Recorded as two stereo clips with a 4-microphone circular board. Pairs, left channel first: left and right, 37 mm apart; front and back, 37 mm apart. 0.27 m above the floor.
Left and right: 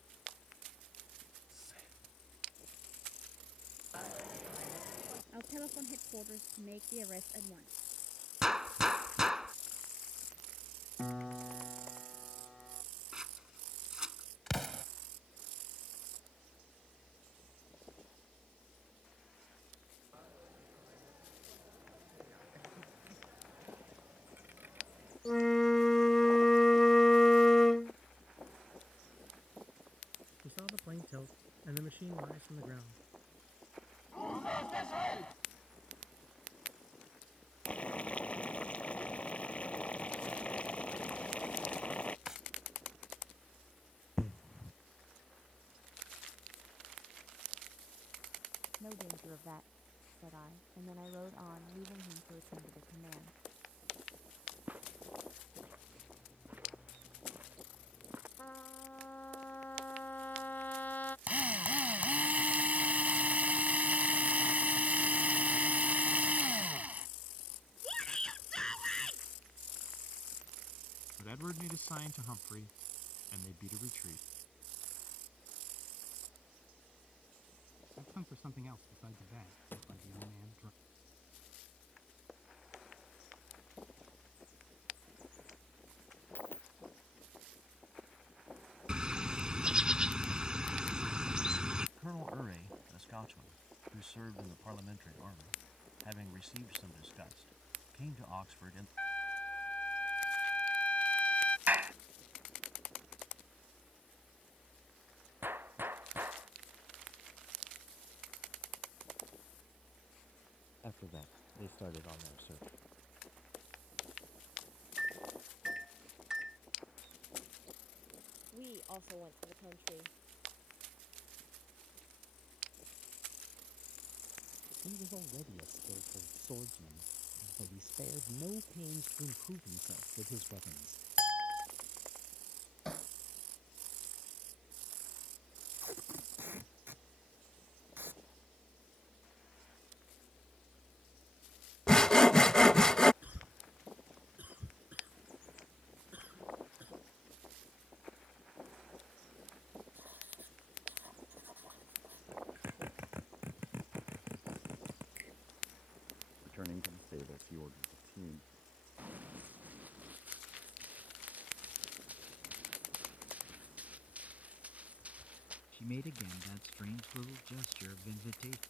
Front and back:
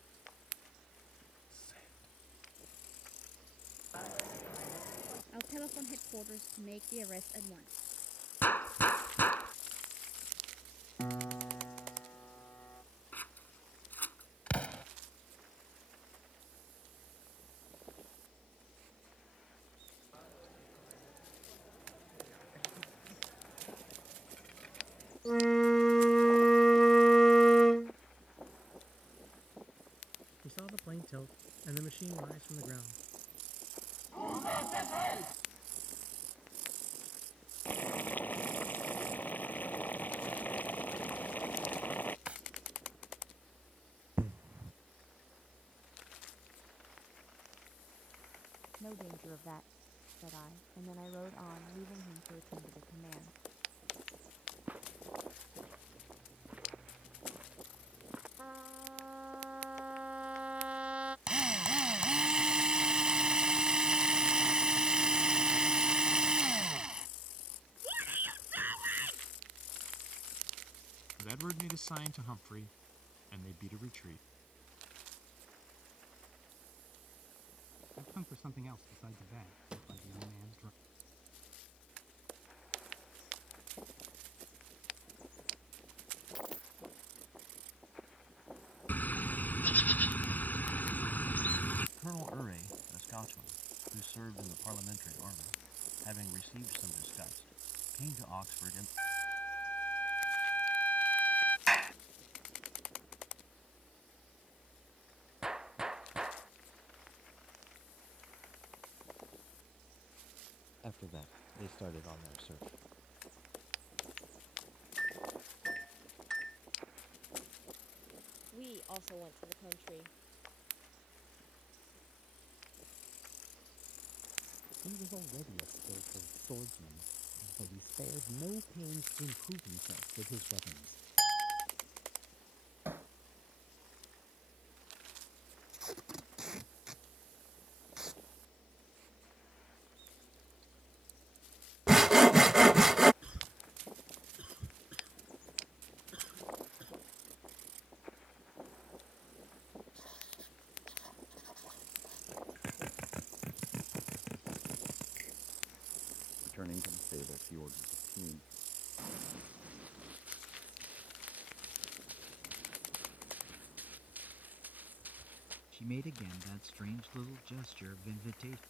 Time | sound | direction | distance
1.5 | whispering | 20° right | ?
3.9 | a dropped coin | 10° right | ?
5.3 | a woman speaking | 80° right | ?
8.4 | a gunshot | 15° right | ?
11.0 | a piano | 10° left | ?
13.1 | scissors | 20° right | ?
14.5 | an explosion | 10° left | ?
20.1 | a dropped coin | 65° right | ?
25.2 | a flute | 45° left | ?
30.4 | a man speaking | 55° right | ?
34.1 | a shout | 35° left | ?
37.6 | boiling | 40° left | ?
42.3 | a drawer | 155° right | ?
44.2 | an explosion | 170° left | ?
48.8 | a woman speaking | 65° right | ?
54.7 | footsteps | 130° right | ?
58.4 | a trumpet | 130° left | ?
61.3 | a drill | 115° right | ?
67.8 | a shout | 160° left | ?
71.2 | a man speaking | 70° left | ?
78.0 | a man speaking | 125° right | ?
79.7 | a squeak | 120° left | ?
86.3 | a dropped coin | 90° left | ?
88.9 | a bird | 25° right | ?
92.0 | a man speaking | 20° right | ?
99.0 | a trumpet | 40° left | ?
101.7 | a clap | 80° right | ?
105.4 | a gunshot | 105° right | ?
110.8 | a man speaking | 70° left | ?
115.0 | a microwave | 45° right | ?
118.5 | a woman speaking | 100° right | ?
124.8 | a man speaking | 25° right | ?
131.2 | a clink | 90° right | ?
132.8 | hammering | 170° left | ?
135.7 | tape being pulled | 105° right | ?
141.9 | sawing | 125° left | ?
143.2 | a cough | 120° right | ?
149.9 | writing | 60° right | ?
152.3 | a zipper | 85° right | ?
155.2 | a finger snap | 55° right | ?
156.4 | a man speaking | 50° right | ?
159.0 | running footsteps | 125° right | ?
165.7 | a man speaking | 130° left | ?